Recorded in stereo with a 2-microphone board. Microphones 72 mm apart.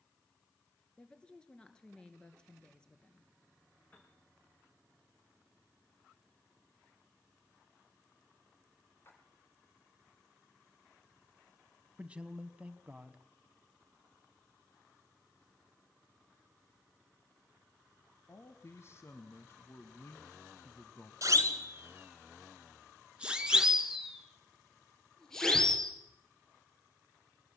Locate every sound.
1.0 s a woman speaking: 15° left (ahead or behind), 2.5 m
3.9 s a piano: 25° left (ahead or behind), 5.5 m
9.1 s a splash: 40° left (ahead or behind), 3 m
12.0 s a man speaking: 15° right (ahead or behind), 1.2 m
18.3 s a man speaking: 40° left (ahead or behind), 1.3 m
21.2 s a siren: 50° right (ahead or behind), 2 m; by 25.9 s 10° left (ahead or behind), 3.5 m